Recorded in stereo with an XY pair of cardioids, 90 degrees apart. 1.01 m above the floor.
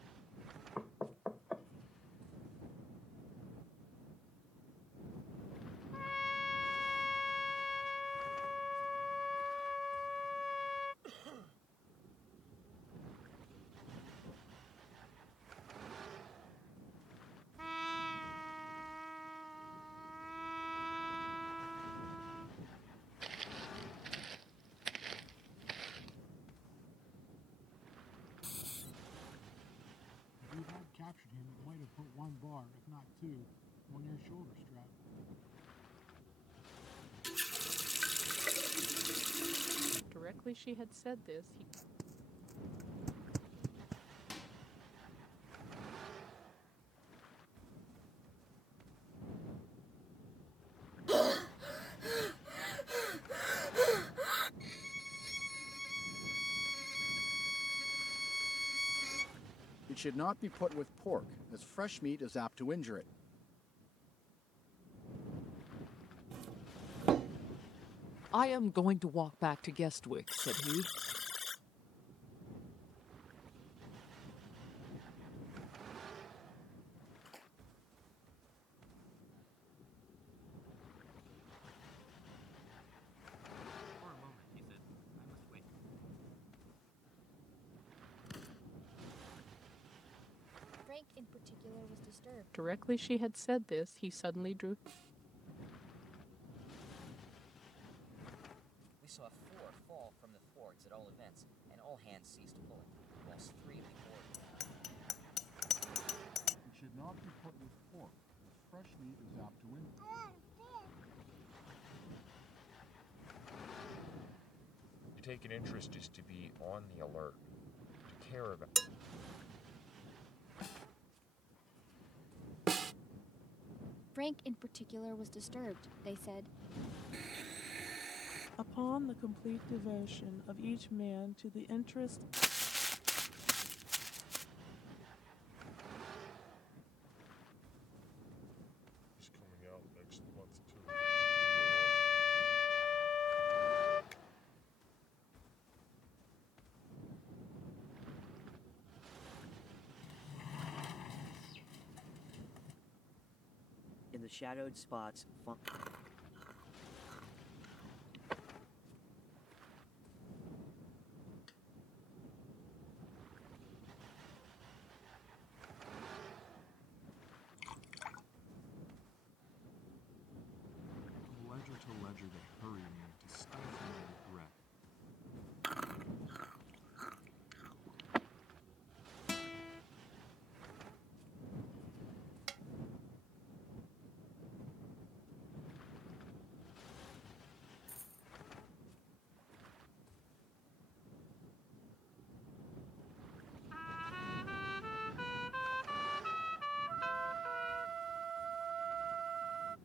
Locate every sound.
0.8 s knocking: 10° left
5.9 s a trumpet: 25° left
11.0 s a cough: 70° right
17.6 s a trumpet: 10° right
23.2 s footsteps: 45° right
28.4 s a hiss: 25° left
30.4 s a man speaking: 45° left
37.2 s a running tap: 5° left
40.1 s a woman speaking: 50° right
41.7 s tape being pulled: 25° right
44.3 s a microwave: 20° left
51.1 s breathing: 10° right
54.6 s a violin: 5° left
59.9 s a man speaking: 35° left
66.3 s a doorbell: 65° right
68.3 s a woman speaking: 60° left
70.3 s a buzzer: 50° left
77.2 s a splash: straight ahead
84.0 s a man speaking: 30° right
88.3 s an explosion: 30° left
90.9 s a woman speaking: 40° right
92.5 s a woman speaking: straight ahead
94.9 s a snare drum: 70° right
99.0 s a man speaking: 65° right
104.3 s a bicycle bell: 70° left
106.7 s a man speaking: 25° right
110.0 s a child speaking: 50° right
115.2 s a man speaking: 65° left
118.8 s dishes clattering: 20° right
120.6 s a snare drum: 65° left
122.7 s a snare drum: 45° right
124.2 s a woman speaking: 10° left
127.1 s a blender: 45° right
128.6 s a woman speaking: 65° left
132.3 s crumpling: straight ahead
139.2 s a man speaking: straight ahead
140.9 s a trumpet: 60° left
144.1 s a finger snap: 30° left
150.0 s a sliding door: 65° left
154.1 s a man speaking: 20° left
155.7 s chewing: 20° right
161.5 s a snare drum: 65° left
167.6 s dripping: 70° left
171.3 s a man speaking: 65° left
175.6 s chewing: 15° right
179.3 s a guitar: 30° left
182.5 s a snare drum: 65° right
187.9 s a dropped coin: 15° left
193.7 s a trumpet: straight ahead
196.9 s a flute: 60° right